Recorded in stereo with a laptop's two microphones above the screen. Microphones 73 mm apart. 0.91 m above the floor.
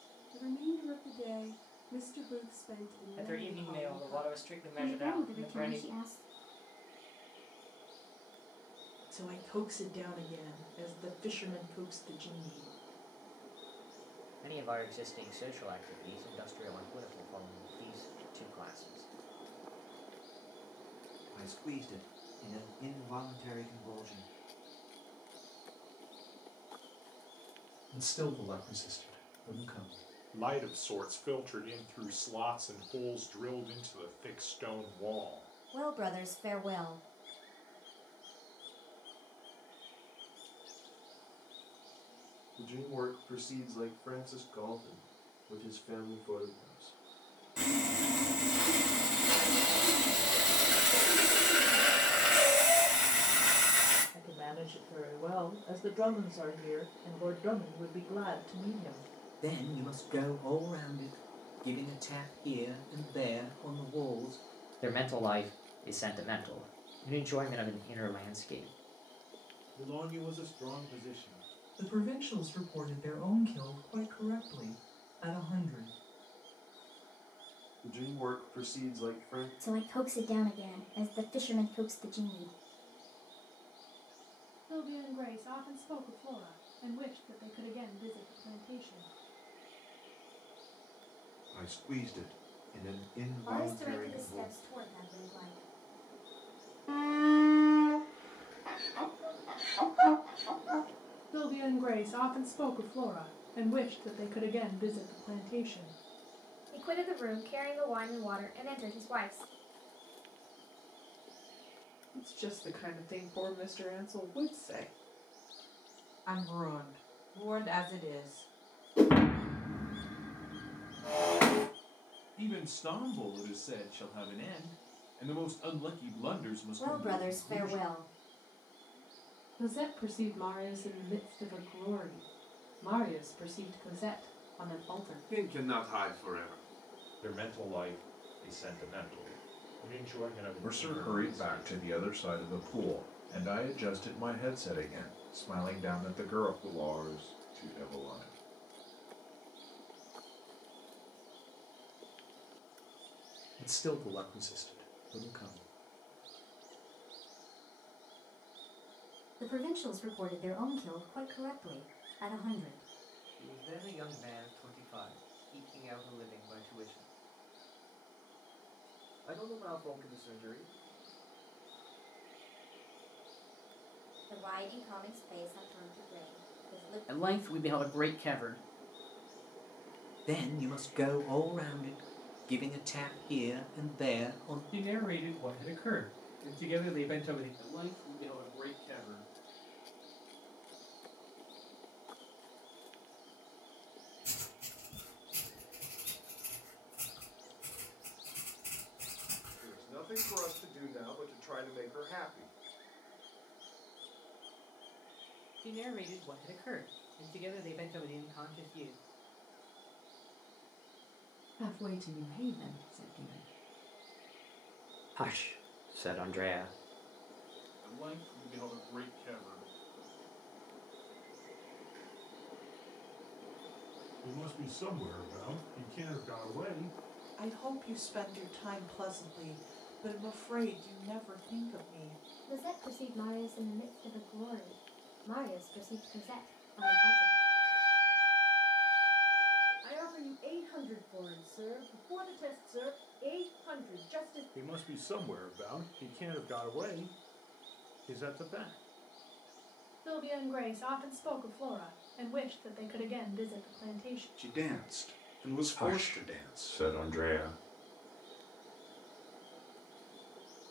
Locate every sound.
0.3 s a woman speaking: 40° left (ahead or behind), 1.8 m
3.2 s a man speaking: 5° left (ahead or behind), 0.8 m
4.8 s a woman speaking: 35° right (ahead or behind), 1.2 m
9.1 s a woman speaking: 10° right (ahead or behind), 0.7 m
14.4 s a man speaking: 50° right (ahead or behind), 0.7 m
21.3 s a man speaking: 45° left (ahead or behind), 1.8 m
27.9 s a man speaking: 65° left (ahead or behind), 1.4 m
30.3 s a man speaking: 20° right (ahead or behind), 0.7 m
35.7 s a woman speaking: 45° right (ahead or behind), 0.8 m
42.6 s a man speaking: 65° left (ahead or behind), 1.3 m
47.6 s sawing: 10° right (ahead or behind), 0.7 m
54.1 s a woman speaking: 20° right (ahead or behind), 1.0 m
59.4 s a man speaking: 55° left (ahead or behind), 1.0 m
64.8 s a man speaking: 40° left (ahead or behind), 0.7 m
69.8 s a man speaking: 25° right (ahead or behind), 0.7 m
71.8 s a woman speaking: 30° left (ahead or behind), 1.7 m
77.8 s a man speaking: 35° left (ahead or behind), 1.6 m
79.6 s a woman speaking: 45° left (ahead or behind), 1.0 m
84.7 s a woman speaking: 70° right (ahead or behind), 0.7 m
91.5 s a man speaking: 15° left (ahead or behind), 1.8 m
93.5 s a woman speaking: 40° left (ahead or behind), 1.9 m
96.9 s a shout: 10° right (ahead or behind), 0.5 m
101.3 s a woman speaking: 35° left (ahead or behind), 0.7 m
106.7 s a woman speaking: 30° right (ahead or behind), 0.7 m
112.1 s a woman speaking: 45° left (ahead or behind), 1.1 m
116.3 s a woman speaking: 55° left (ahead or behind), 1.3 m
119.0 s breaking glass: 25° left (ahead or behind), 1.1 m
122.4 s a man speaking: 35° left (ahead or behind), 0.9 m
126.8 s a woman speaking: 60° left (ahead or behind), 1.5 m
129.6 s a woman speaking: 55° left (ahead or behind), 1.2 m
135.3 s a man speaking: 30° right (ahead or behind), 1.4 m
137.2 s a man speaking: centre (ahead or behind), 0.9 m
140.6 s a man speaking: 45° left (ahead or behind), 0.9 m
146.6 s a man speaking: 60° left (ahead or behind), 1.1 m
153.6 s a man speaking: 40° left (ahead or behind), 0.6 m
159.4 s a woman speaking: 35° right (ahead or behind), 0.9 m
163.4 s a man speaking: 15° right (ahead or behind), 1.3 m
169.2 s a man speaking: 20° right (ahead or behind), 0.8 m
174.3 s a woman speaking: 40° right (ahead or behind), 0.8 m
177.1 s a man speaking: 30° left (ahead or behind), 0.6 m
180.3 s a man speaking: 10° left (ahead or behind), 0.9 m
184.7 s a man speaking: 70° left (ahead or behind), 1.0 m
187.6 s a man speaking: 70° left (ahead or behind), 1.0 m
194.2 s writing: 30° right (ahead or behind), 1.6 m
199.6 s a man speaking: 10° right (ahead or behind), 1.3 m
205.6 s a man speaking: 25° left (ahead or behind), 0.6 m
211.6 s a woman speaking: 30° left (ahead or behind), 0.8 m
215.2 s a man speaking: 30° right (ahead or behind), 0.7 m
217.8 s a man speaking: 10° right (ahead or behind), 1.5 m
224.2 s a man speaking: 25° left (ahead or behind), 1.9 m
227.4 s a woman speaking: 20° right (ahead or behind), 0.7 m
232.5 s a woman speaking: 50° left (ahead or behind), 1.1 m
236.8 s a trumpet: 75° left (ahead or behind), 1.3 m
239.8 s a woman speaking: 65° right (ahead or behind), 0.5 m
244.6 s a man speaking: 35° right (ahead or behind), 0.6 m
250.1 s a woman speaking: 15° right (ahead or behind), 1.3 m
254.4 s a man speaking: centre (ahead or behind), 1.1 m
255.8 s a man speaking: 45° left (ahead or behind), 1.5 m